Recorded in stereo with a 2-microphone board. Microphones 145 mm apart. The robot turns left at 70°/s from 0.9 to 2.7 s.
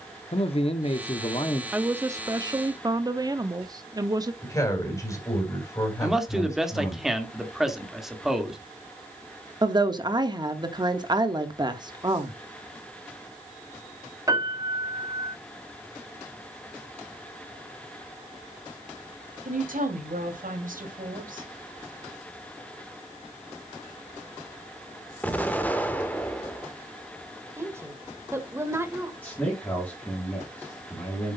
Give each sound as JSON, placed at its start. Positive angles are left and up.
{"t": 0.3, "sound": "a man speaking", "azimuth_deg": 95, "distance_m": 0.8}
{"t": 1.7, "sound": "a woman speaking", "side_deg": -10, "distance_m": 0.6}
{"t": 4.4, "sound": "a woman speaking", "side_deg": 20, "distance_m": 4.0}
{"t": 6.0, "sound": "a man speaking", "side_deg": -5, "distance_m": 1.6}
{"t": 9.6, "sound": "a woman speaking", "side_deg": -30, "distance_m": 1.3}
{"t": 14.3, "sound": "a piano", "side_deg": -25, "distance_m": 3.0}
{"t": 19.4, "sound": "a woman speaking", "side_deg": -70, "distance_m": 3.0}
{"t": 25.2, "sound": "an explosion", "side_deg": 10, "distance_m": 1.2}
{"t": 27.6, "sound": "a woman speaking", "side_deg": -20, "distance_m": 1.8}
{"t": 29.2, "sound": "a man speaking", "side_deg": 10, "distance_m": 3.5}